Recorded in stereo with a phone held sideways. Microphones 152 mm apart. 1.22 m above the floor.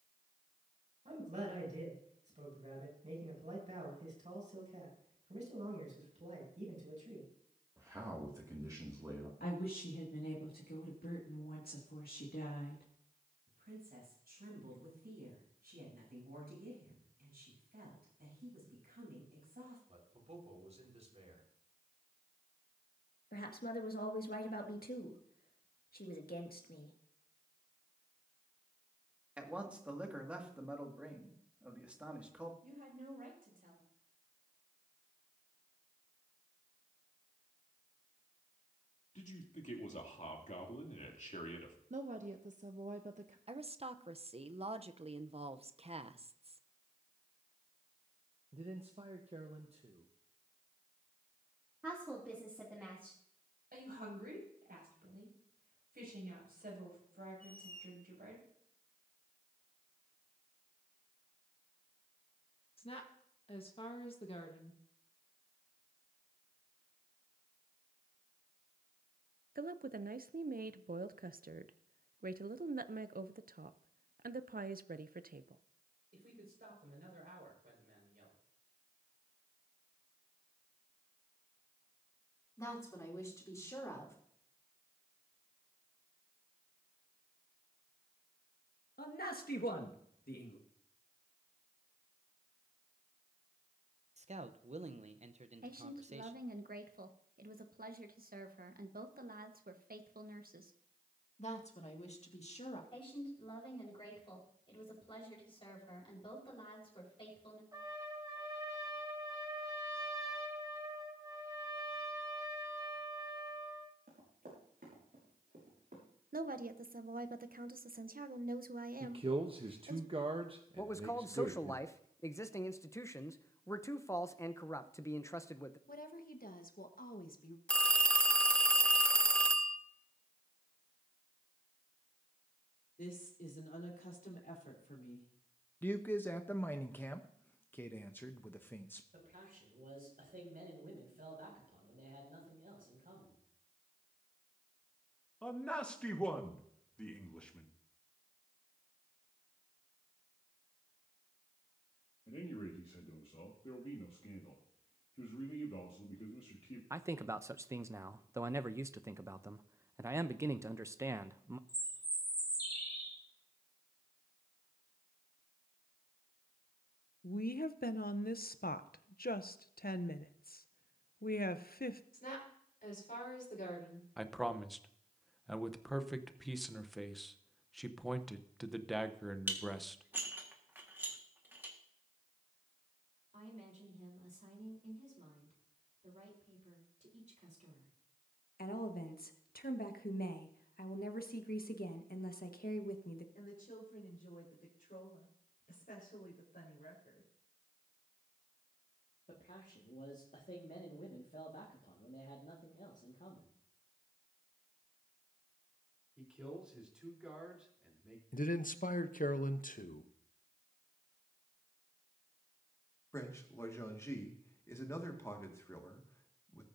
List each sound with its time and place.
1.1 s a man speaking: 50° right (ahead or behind), 7 m
7.8 s a man speaking: 20° right (ahead or behind), 2 m
9.4 s a woman speaking: 90° left, 2 m
13.5 s a woman speaking: 80° right, 8 m
19.9 s a man speaking: 45° right (ahead or behind), 5 m
23.3 s a woman speaking: 80° left, 1.9 m
29.4 s a man speaking: 10° right (ahead or behind), 2.0 m
32.6 s a woman speaking: 70° right (ahead or behind), 6 m
39.1 s a man speaking: 55° left (ahead or behind), 2.5 m
41.9 s a woman speaking: 55° right (ahead or behind), 0.8 m
43.5 s a woman speaking: 40° right (ahead or behind), 0.7 m
48.5 s a man speaking: 40° right (ahead or behind), 0.9 m
51.8 s a woman speaking: 10° right (ahead or behind), 2.5 m
53.7 s a woman speaking: 85° right, 6.5 m
57.4 s a squeak: 70° left (ahead or behind), 1.1 m
62.8 s a woman speaking: 40° left (ahead or behind), 1.3 m
69.5 s a woman speaking: 70° right (ahead or behind), 0.5 m
76.1 s a man speaking: 85° right, 5.5 m
82.6 s a woman speaking: 20° left (ahead or behind), 3 m
89.0 s a man speaking: 80° left, 1.7 m
94.2 s a man speaking: 50° right (ahead or behind), 0.7 m
95.6 s a woman speaking: 75° right (ahead or behind), 1.2 m
101.4 s a woman speaking: 45° left (ahead or behind), 1.9 m
102.9 s a woman speaking: 35° left (ahead or behind), 5.5 m
107.7 s a trumpet: 25° right (ahead or behind), 5 m
114.1 s running footsteps: 75° right (ahead or behind), 5.5 m
116.3 s a woman speaking: 70° right (ahead or behind), 0.9 m
119.0 s a man speaking: 35° right (ahead or behind), 0.8 m
120.8 s a man speaking: 20° left (ahead or behind), 0.8 m
125.9 s a woman speaking: 70° left (ahead or behind), 1.3 m
127.7 s a phone ringing: 5° left (ahead or behind), 0.8 m
133.0 s a woman speaking: 65° left (ahead or behind), 3.5 m
135.8 s a man speaking: 15° left (ahead or behind), 0.7 m
139.1 s a man speaking: 70° right (ahead or behind), 6 m
145.4 s a man speaking: 5° left (ahead or behind), 1.4 m
152.3 s a man speaking: 40° left (ahead or behind), 1.7 m
156.9 s a man speaking: 20° right (ahead or behind), 0.5 m
161.7 s a bird: 45° right (ahead or behind), 6.5 m
167.2 s a woman speaking: 80° left, 0.7 m
172.1 s a woman speaking: 65° left (ahead or behind), 4.5 m
174.2 s a man speaking: centre (ahead or behind), 0.8 m
179.5 s dishes clattering: 15° right (ahead or behind), 1.6 m
183.3 s a woman speaking: 55° right (ahead or behind), 4 m
188.6 s a woman speaking: 75° left (ahead or behind), 1.4 m
193.3 s a woman speaking: 65° left (ahead or behind), 4 m
199.3 s a man speaking: 55° left (ahead or behind), 1.8 m
206.2 s a man speaking: 5° right (ahead or behind), 3.5 m
208.3 s a man speaking: 60° left (ahead or behind), 0.8 m
213.1 s a man speaking: 20° left (ahead or behind), 1.9 m